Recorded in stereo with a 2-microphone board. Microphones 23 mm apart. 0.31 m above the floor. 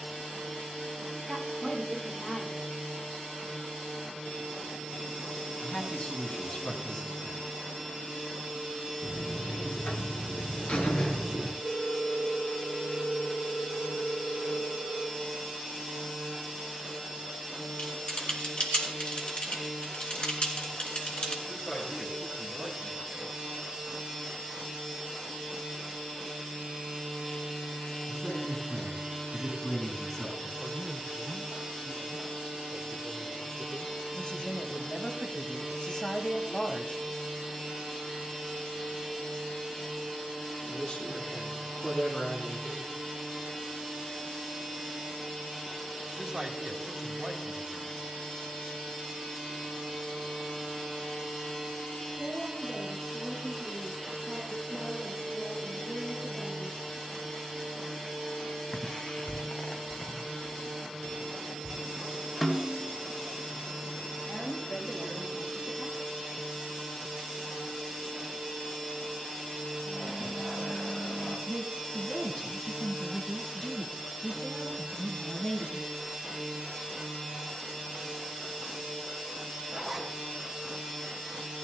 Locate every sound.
1.3 s a woman speaking: 55° left (ahead or behind), 10 m
5.6 s a man speaking: 55° left (ahead or behind), 3.5 m
9.0 s a buzzer: 75° left (ahead or behind), 2 m
11.6 s a ringtone: 45° left (ahead or behind), 5 m
17.8 s typing on a keyboard: 55° left (ahead or behind), 3 m
21.4 s a man speaking: 50° left (ahead or behind), 4.5 m
28.1 s a man speaking: 15° left (ahead or behind), 8.5 m
30.6 s a man speaking: 10° right (ahead or behind), 0.8 m
34.1 s a woman speaking: 40° left (ahead or behind), 1.8 m
40.7 s a man speaking: 70° left (ahead or behind), 10 m
46.2 s a man speaking: 25° right (ahead or behind), 1.6 m
52.2 s a woman speaking: 70° left (ahead or behind), 6 m
58.7 s footsteps: 35° left (ahead or behind), 1.0 m; by 61.8 s 70° left (ahead or behind), 4.5 m
62.4 s a snare drum: 5° left (ahead or behind), 1.3 m
64.3 s a woman speaking: 65° left (ahead or behind), 5 m
69.8 s a microwave: 30° left (ahead or behind), 7.5 m
71.5 s a woman speaking: 40° left (ahead or behind), 3 m
79.7 s a zipper: 5° right (ahead or behind), 2 m